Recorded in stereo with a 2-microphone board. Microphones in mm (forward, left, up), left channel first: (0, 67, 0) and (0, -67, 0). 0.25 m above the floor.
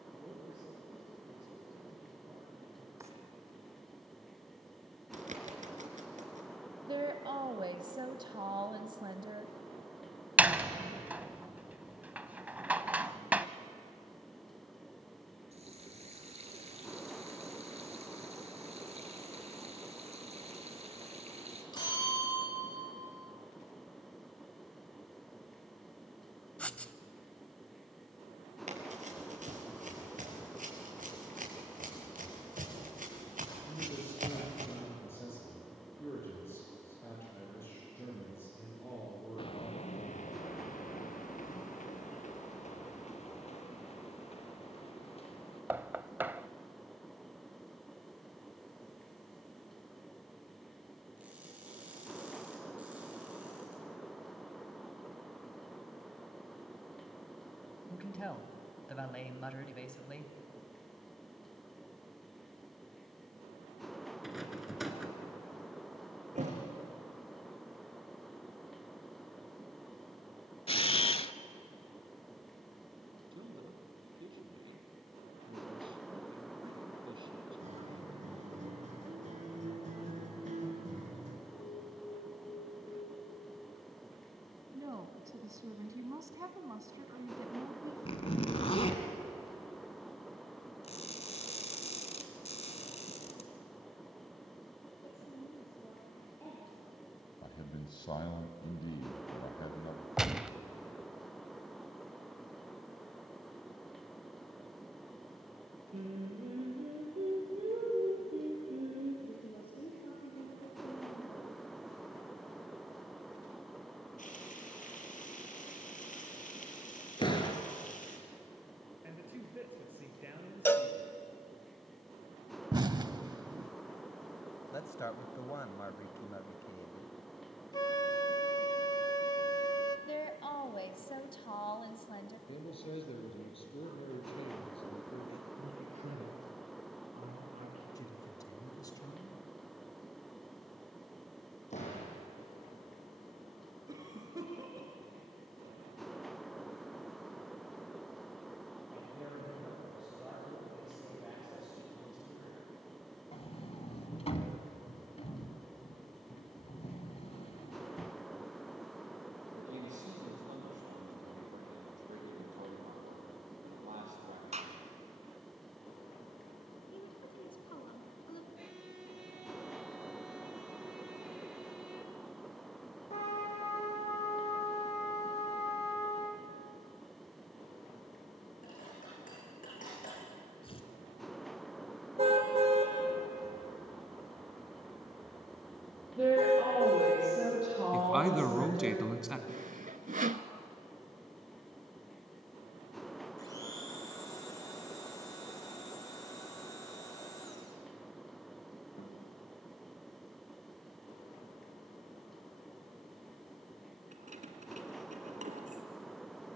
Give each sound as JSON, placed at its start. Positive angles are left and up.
{"t": 0.1, "sound": "a man speaking", "side_deg": -10, "distance_m": 6.0}
{"t": 3.0, "sound": "a drawer", "side_deg": -20, "distance_m": 3.5}
{"t": 5.1, "sound": "a bird", "side_deg": -65, "distance_m": 3.0}
{"t": 6.9, "sound": "a woman speaking", "side_deg": -35, "distance_m": 1.2}
{"t": 10.4, "sound": "a door slam", "side_deg": -10, "distance_m": 0.9}
{"t": 15.5, "sound": "a running tap", "side_deg": -55, "distance_m": 3.5}
{"t": 21.7, "sound": "a bell", "side_deg": 30, "distance_m": 8.0}
{"t": 26.6, "sound": "writing", "side_deg": 10, "distance_m": 0.8}
{"t": 28.7, "sound": "running footsteps", "side_deg": -60, "distance_m": 6.5}
{"t": 33.7, "sound": "a man speaking", "side_deg": 20, "distance_m": 8.0}
{"t": 39.4, "sound": "footsteps", "side_deg": 40, "distance_m": 1.4}
{"t": 45.7, "sound": "knocking", "side_deg": -15, "distance_m": 0.6}
{"t": 51.2, "sound": "crushing", "side_deg": -10, "distance_m": 5.0}
{"t": 57.9, "sound": "a man speaking", "side_deg": 5, "distance_m": 1.7}
{"t": 64.2, "sound": "a rattle", "side_deg": 0, "distance_m": 2.5}
{"t": 66.3, "sound": "a thud", "side_deg": -60, "distance_m": 6.5}
{"t": 70.7, "sound": "a camera shutter", "side_deg": 45, "distance_m": 0.6}
{"t": 73.3, "sound": "a man speaking", "side_deg": -35, "distance_m": 3.0}
{"t": 77.6, "sound": "a guitar", "side_deg": -65, "distance_m": 4.5}
{"t": 81.5, "sound": "an alarm", "side_deg": 30, "distance_m": 1.9}
{"t": 84.7, "sound": "a woman speaking", "side_deg": -25, "distance_m": 1.6}
{"t": 88.0, "sound": "a zipper", "side_deg": 45, "distance_m": 2.0}
{"t": 90.8, "sound": "crushing", "side_deg": 50, "distance_m": 1.9}
{"t": 95.0, "sound": "a woman speaking", "side_deg": 20, "distance_m": 4.0}
{"t": 97.4, "sound": "a man speaking", "side_deg": 35, "distance_m": 1.1}
{"t": 100.2, "sound": "a gunshot", "side_deg": -5, "distance_m": 0.7}
{"t": 105.9, "sound": "singing", "side_deg": -65, "distance_m": 7.5}
{"t": 109.2, "sound": "a woman speaking", "side_deg": 45, "distance_m": 5.5}
{"t": 114.2, "sound": "frying", "side_deg": 80, "distance_m": 4.0}
{"t": 117.2, "sound": "a door slam", "side_deg": 35, "distance_m": 3.0}
{"t": 119.0, "sound": "a man speaking", "side_deg": -15, "distance_m": 4.5}
{"t": 120.7, "sound": "a cowbell", "side_deg": 15, "distance_m": 1.1}
{"t": 122.7, "sound": "an explosion", "side_deg": -35, "distance_m": 0.5}
{"t": 124.7, "sound": "a man speaking", "side_deg": 20, "distance_m": 1.0}
{"t": 127.7, "sound": "a flute", "side_deg": 30, "distance_m": 1.0}
{"t": 130.1, "sound": "a woman speaking", "side_deg": 40, "distance_m": 1.3}
{"t": 132.5, "sound": "a man speaking", "side_deg": 45, "distance_m": 4.0}
{"t": 135.6, "sound": "a man speaking", "side_deg": -65, "distance_m": 3.5}
{"t": 137.9, "sound": "a man speaking", "side_deg": 30, "distance_m": 2.0}
{"t": 141.7, "sound": "a door slam", "side_deg": 60, "distance_m": 6.0}
{"t": 143.9, "sound": "a cough", "side_deg": -25, "distance_m": 4.0}
{"t": 148.9, "sound": "a man speaking", "side_deg": -5, "distance_m": 9.5}
{"t": 153.3, "sound": "a sliding door", "side_deg": 50, "distance_m": 1.9}
{"t": 159.6, "sound": "a man speaking", "side_deg": -65, "distance_m": 9.0}
{"t": 164.5, "sound": "a gunshot", "side_deg": -60, "distance_m": 2.0}
{"t": 166.9, "sound": "a woman speaking", "side_deg": 40, "distance_m": 2.5}
{"t": 168.6, "sound": "a violin", "side_deg": -5, "distance_m": 3.0}
{"t": 173.1, "sound": "a trumpet", "side_deg": 55, "distance_m": 5.0}
{"t": 178.6, "sound": "dishes clattering", "side_deg": 80, "distance_m": 10.0}
{"t": 180.6, "sound": "tearing paper", "side_deg": 45, "distance_m": 2.0}
{"t": 182.2, "sound": "a car horn", "side_deg": -50, "distance_m": 4.5}
{"t": 186.2, "sound": "a woman speaking", "side_deg": -10, "distance_m": 7.0}
{"t": 187.9, "sound": "a man speaking", "side_deg": -5, "distance_m": 2.0}
{"t": 189.5, "sound": "sawing", "side_deg": -80, "distance_m": 1.0}
{"t": 193.4, "sound": "a blender", "side_deg": 25, "distance_m": 3.5}
{"t": 199.0, "sound": "a guitar", "side_deg": 50, "distance_m": 5.0}
{"t": 204.1, "sound": "keys jangling", "side_deg": -65, "distance_m": 2.0}